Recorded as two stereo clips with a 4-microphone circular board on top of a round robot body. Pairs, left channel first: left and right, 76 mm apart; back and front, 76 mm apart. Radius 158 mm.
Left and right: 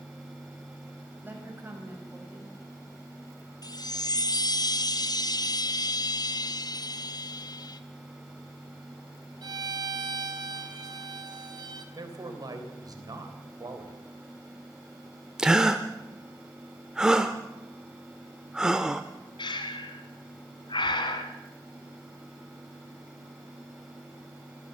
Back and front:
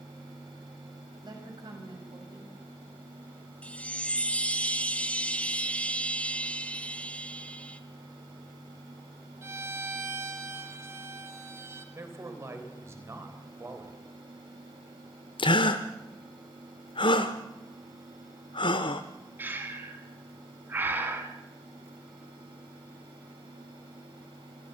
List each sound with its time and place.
1.2 s a woman speaking: 25° right, 5.5 m
3.6 s a chime: 110° left, 1.3 m
9.4 s a violin: 55° right, 1.4 m
11.9 s a man speaking: 55° right, 3.5 m
15.4 s a gasp: 170° right, 0.5 m
19.4 s breathing: 65° left, 1.1 m